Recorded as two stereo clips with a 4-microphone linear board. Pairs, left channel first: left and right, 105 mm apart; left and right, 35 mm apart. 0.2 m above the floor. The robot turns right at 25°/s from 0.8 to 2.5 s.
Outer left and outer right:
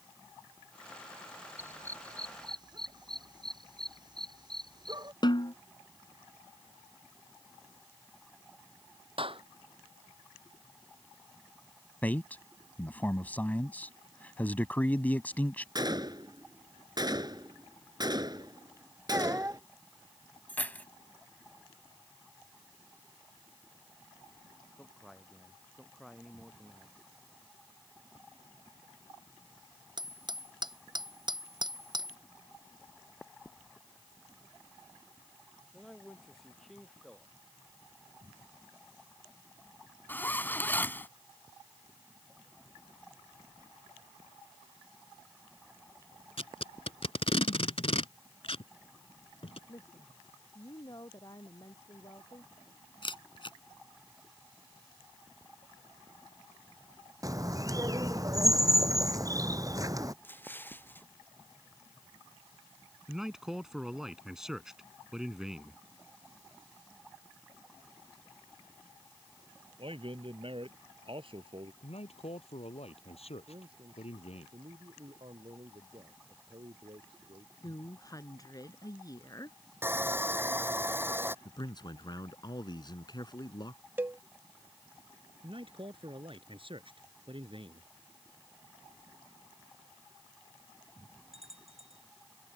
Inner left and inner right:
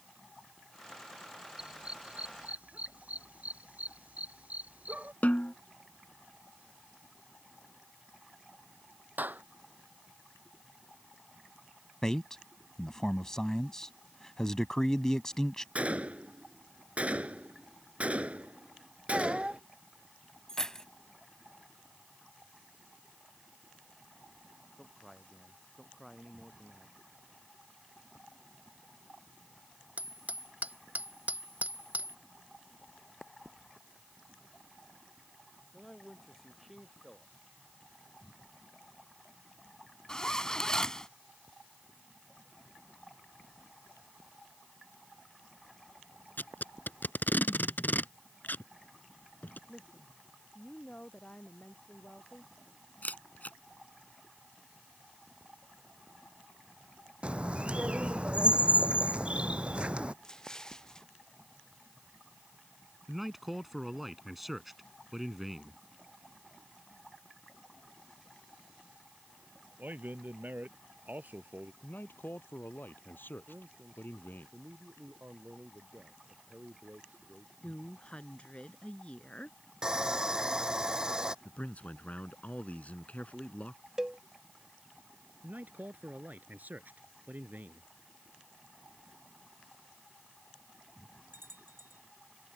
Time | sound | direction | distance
1.6 | a dog barking | 20° right (ahead or behind) | ?
5.2 | a snare drum | 50° left (ahead or behind) | ?
9.2 | a clap | 60° right (ahead or behind) | ?
12.0 | a man speaking | 15° left (ahead or behind) | ?
15.8 | a gunshot | 40° right (ahead or behind) | ?
19.1 | a child speaking | 25° right (ahead or behind) | ?
20.5 | keys jangling | 15° left (ahead or behind) | ?
24.8 | a man speaking | centre (ahead or behind) | ?
30.0 | hammering | 45° right (ahead or behind) | ?
35.7 | a man speaking | centre (ahead or behind) | ?
40.1 | a zipper | 20° left (ahead or behind) | ?
46.4 | tape being pulled | 70° left (ahead or behind) | ?
49.7 | a woman speaking | 35° left (ahead or behind) | ?
53.0 | a camera shutter | 55° left (ahead or behind) | ?
57.2 | a bird | 35° right (ahead or behind) | ?
60.2 | an explosion | 20° left (ahead or behind) | ?
63.1 | a man speaking | 5° right (ahead or behind) | ?
69.8 | a man speaking | 60° right (ahead or behind) | ?
71.8 | a man speaking | 75° left (ahead or behind) | ?
73.5 | a man speaking | 60° right (ahead or behind) | ?
77.6 | a woman speaking | 35° left (ahead or behind) | ?
79.8 | sawing | 20° right (ahead or behind) | ?
81.5 | a man speaking | 45° left (ahead or behind) | ?
84.0 | a cowbell | 20° right (ahead or behind) | ?
85.4 | a man speaking | 55° right (ahead or behind) | ?
91.3 | a bell | 80° right | ?